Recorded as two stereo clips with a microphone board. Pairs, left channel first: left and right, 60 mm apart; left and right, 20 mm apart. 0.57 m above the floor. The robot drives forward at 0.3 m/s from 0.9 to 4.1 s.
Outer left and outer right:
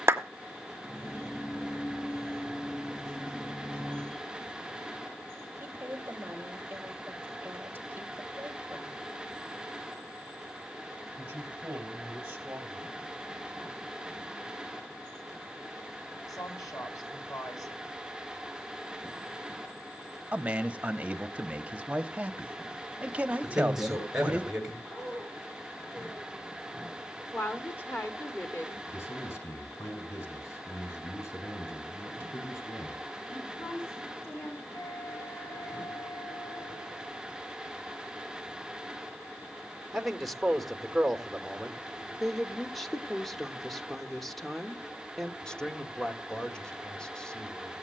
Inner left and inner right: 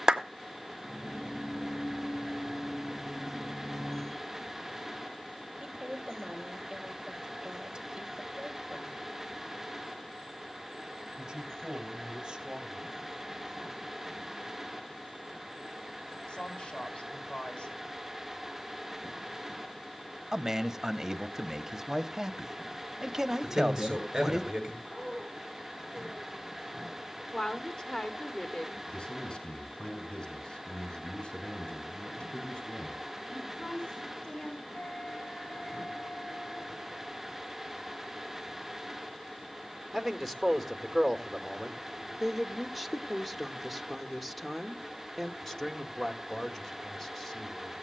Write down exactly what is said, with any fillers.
Ikaw naman, meron ka bang experience sa kwento? Did you pull when you were stronger? Some shops advise A man is unable to make his wife happy. And can I tell him what it attenso everhögen. While he tied the ribbon, Dishonesty in private business means the use of energy not to produce wealth. he promised Sam Having disposed of the girl for the moment, They had reached the post office by this time, and A string of black barges passed seaward.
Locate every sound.
0.1 s a clap: 40° right (ahead or behind), 1.7 m
5.6 s a woman speaking: 30° right (ahead or behind), 2.0 m
11.2 s a man speaking: 30° right (ahead or behind), 3 m
16.3 s a woman speaking: 80° left, 3 m
20.3 s a man speaking: 20° right (ahead or behind), 0.7 m
23.4 s a man speaking: 10° right (ahead or behind), 7 m
24.9 s a woman speaking: 5° left (ahead or behind), 9 m
27.3 s a woman speaking: 40° left (ahead or behind), 1.6 m
28.9 s a man speaking: 60° left (ahead or behind), 5.5 m
33.3 s a woman speaking: 55° left (ahead or behind), 4 m
34.7 s a flute: 80° left, 5 m
39.9 s a man speaking: centre (ahead or behind), 1.5 m
42.2 s a woman speaking: 5° left (ahead or behind), 1.1 m
45.4 s a man speaking: 15° left (ahead or behind), 1.9 m